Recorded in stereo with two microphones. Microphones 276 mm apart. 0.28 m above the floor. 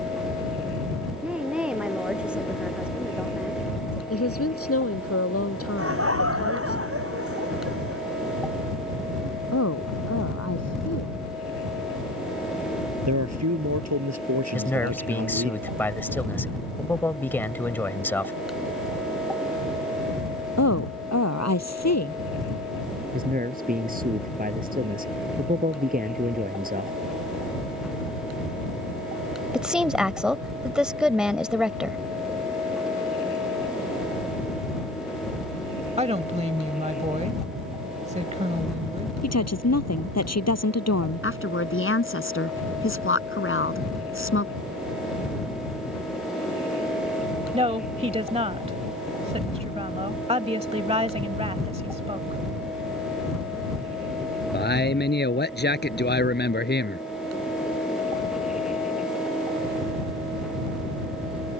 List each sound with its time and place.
1.2 s a woman speaking: 5° right (ahead or behind)
4.1 s a woman speaking: 55° left (ahead or behind)
5.8 s laughter: 55° right (ahead or behind)
9.5 s a woman speaking: 70° left (ahead or behind)
13.1 s a man speaking: 75° right (ahead or behind)
14.5 s a man speaking: 10° left (ahead or behind)
20.6 s a woman speaking: 70° left (ahead or behind)
23.1 s a man speaking: 30° right (ahead or behind)
29.5 s a woman speaking: 5° right (ahead or behind)
36.0 s a woman speaking: 25° right (ahead or behind)
39.2 s a woman speaking: 65° left (ahead or behind)
41.2 s a woman speaking: 50° left (ahead or behind)
47.5 s a woman speaking: 20° right (ahead or behind)
54.5 s a man speaking: 40° left (ahead or behind)